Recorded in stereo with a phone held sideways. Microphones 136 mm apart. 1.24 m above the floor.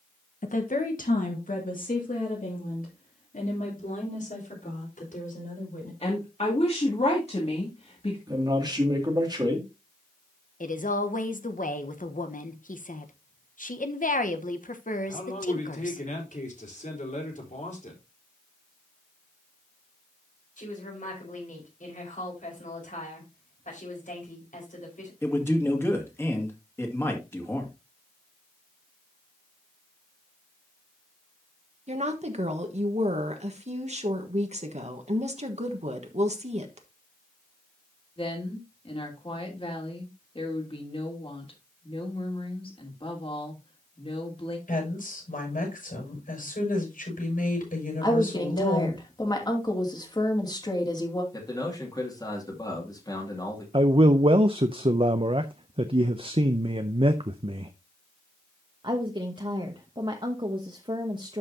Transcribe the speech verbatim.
At that very time, Red was safely out of England, and in my blindness I forgot that there was another witness. And I wish you'd write to me. Be- I'm not a shoemaker by trade. It is always the way with a woman, he said. She invariably prefers How the tinkers. How long would it take in that case to send a letter to Boston? She was remarkably neat in her whole personal attire, but she was dainty as to the fit. It would do no good, and it might do harm. You're not the girl you were a few short weeks ago, and Mister Goodwood will see it. Then, in our quiet valley, there would be no want, no murmurings, and above all, no blink. Hence, my maxim, as soon as it should be made a universal I was getting law. tired, but my uncle was as firm and straight as he was. If the notion criticized above is found in all the... I will well, said Sir Lamorak, that ye have seen me and met with me. I was getting tired, but my uncle was as firm and straight.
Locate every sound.
0.4 s a woman speaking: 70° left (ahead or behind), 1.1 m; by 5.9 s 80° left, 5 m
6.0 s a woman speaking: 50° left (ahead or behind), 2 m
8.3 s a man speaking: 30° right (ahead or behind), 2.5 m
10.6 s a woman speaking: 75° left (ahead or behind), 1.1 m
15.1 s a man speaking: 65° left (ahead or behind), 3.5 m
20.6 s a woman speaking: 70° left (ahead or behind), 5 m
25.2 s a man speaking: 20° left (ahead or behind), 2 m
31.9 s a woman speaking: 55° right (ahead or behind), 1.3 m
38.2 s a woman speaking: 40° left (ahead or behind), 3 m
44.7 s a woman speaking: 85° left, 6.5 m
48.0 s a woman speaking: 30° left (ahead or behind), 2.5 m
51.3 s a man speaking: 30° left (ahead or behind), 2.5 m
53.7 s a man speaking: 40° right (ahead or behind), 0.6 m
58.8 s a woman speaking: 35° right (ahead or behind), 1.1 m